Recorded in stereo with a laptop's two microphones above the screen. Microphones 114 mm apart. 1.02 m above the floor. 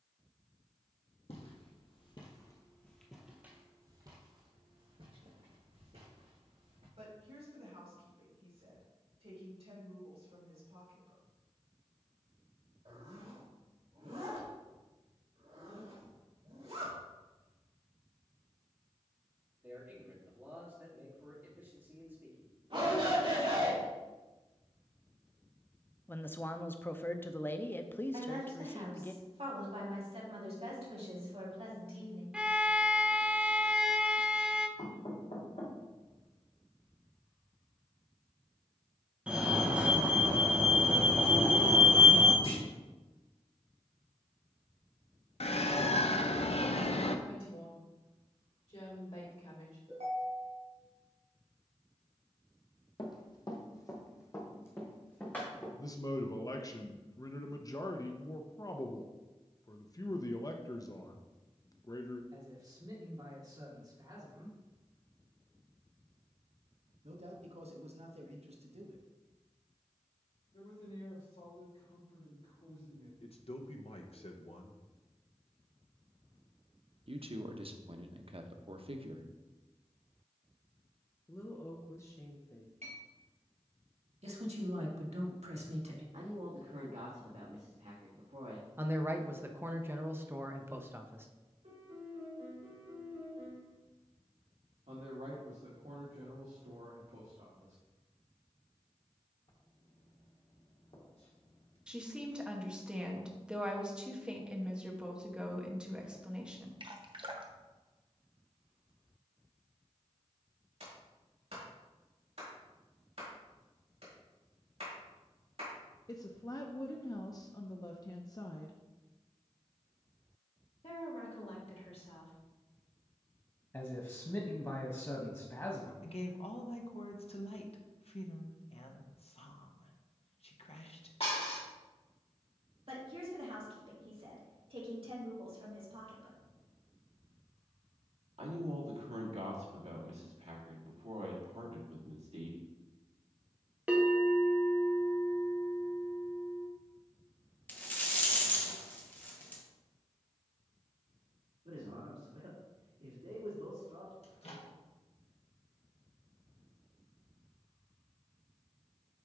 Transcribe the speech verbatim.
But here's for the housekeeping, he said, taking ten rubles from his pocketbook. They are ignorant of laws that make for efficiency in speaking. When the swan was proffered to the lady, it pleased I her to receive the, house, the gift, followed by my stepmother's best wishes for a pleasant evening. twenty-one. German baked cabbage. This mode of election rendered a majority more probable, for the fewer the electors are, the greater... As if smitten by a sudden spasm. No doubt because it was not their interest to do it. But with an air of solid comfort and coziness. It's Dopey Mike, said one. You two are disappointed and cut a poor figure. Little Oak was shamefaced. Guess what you like, but don't press me to... I knew all the current gossip about Missus Packard before I... On their right was the corner general store and post office. On their right was the corner general store and post office. She seemed to understand, though I was too faint and miserable to go into explanation. It's a flat wooden house on the left-hand side. Sarah recollected herself. As if smitten by a sudden spasm. I gave all like words to light, freedom, and song. She crashed. But here's for the housekeeping, he said, taking ten rubles from his pocketbook. I knew all the current gossip about Missus Packard before I had parted with Miss Davy. But his arms, well, if they was both strong...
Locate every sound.
1.3 s footsteps: 60° left (ahead or behind), 2 m; by 6.9 s 60° right (ahead or behind), 4.5 m
7.0 s a woman speaking: 65° right (ahead or behind), 3.5 m
12.8 s a zipper: 60° right (ahead or behind), 1.7 m
19.6 s a man speaking: 15° right (ahead or behind), 2 m
22.7 s a shout: 50° right (ahead or behind), 3 m
26.1 s a man speaking: 20° left (ahead or behind), 0.6 m
28.1 s a woman speaking: 65° right (ahead or behind), 3 m
32.3 s a violin: 10° right (ahead or behind), 0.7 m
34.8 s knocking: 65° left (ahead or behind), 1.5 m
39.3 s a fire alarm: 10° right (ahead or behind), 1.3 m
42.4 s a clunk: 60° left (ahead or behind), 3.5 m
45.4 s a bird: 60° left (ahead or behind), 0.5 m
47.3 s a woman speaking: 60° left (ahead or behind), 3.5 m
49.9 s a ringtone: 80° right, 3.5 m
53.0 s running footsteps: 40° left (ahead or behind), 1.4 m; by 55.7 s 15° left (ahead or behind), 2 m
55.8 s a man speaking: 30° left (ahead or behind), 0.6 m
62.3 s a man speaking: 35° right (ahead or behind), 1.9 m
67.0 s a man speaking: 65° right (ahead or behind), 0.9 m
70.5 s a man speaking: 65° left (ahead or behind), 2.5 m
73.2 s a man speaking: 60° left (ahead or behind), 0.6 m
77.1 s a man speaking: 55° right (ahead or behind), 0.8 m
81.3 s a woman speaking: 25° left (ahead or behind), 0.6 m
82.8 s a clink: 80° right, 3.5 m
84.2 s a man speaking: 70° right (ahead or behind), 1.5 m
86.1 s a man speaking: 80° right, 1.3 m
88.8 s a man speaking: 20° right (ahead or behind), 0.6 m
91.6 s a piano: 70° right (ahead or behind), 3.5 m
94.9 s a man speaking: 80° right, 1.3 m
99.5 s writing: 55° left (ahead or behind), 1.6 m
101.9 s a woman speaking: 10° right (ahead or behind), 0.9 m
106.8 s dripping: 45° right (ahead or behind), 0.6 m
110.8 s a clap: 65° right (ahead or behind), 3.5 m
116.1 s a woman speaking: 35° left (ahead or behind), 0.6 m
120.8 s a woman speaking: 60° left (ahead or behind), 1.7 m
123.7 s a man speaking: 20° left (ahead or behind), 1.1 m
126.0 s a woman speaking: 60° left (ahead or behind), 0.9 m
131.2 s dishes clattering: 60° left (ahead or behind), 1.9 m
132.9 s a woman speaking: 55° right (ahead or behind), 2.5 m
138.4 s a man speaking: 75° right (ahead or behind), 1.9 m
143.9 s a bell: 15° right (ahead or behind), 1.2 m
147.7 s a rattle: 15° left (ahead or behind), 0.9 m
151.7 s a man speaking: 75° right (ahead or behind), 2 m
154.2 s a microwave: 60° left (ahead or behind), 1.4 m